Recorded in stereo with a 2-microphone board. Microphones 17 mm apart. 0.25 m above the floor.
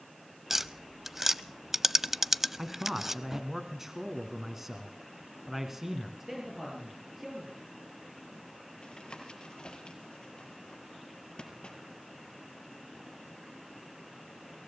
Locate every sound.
0.5 s tapping: 20° right (ahead or behind), 0.7 m
2.6 s a man speaking: 25° right (ahead or behind), 2 m
6.2 s a man speaking: 15° right (ahead or behind), 5.5 m
8.8 s tapping: 80° left, 5 m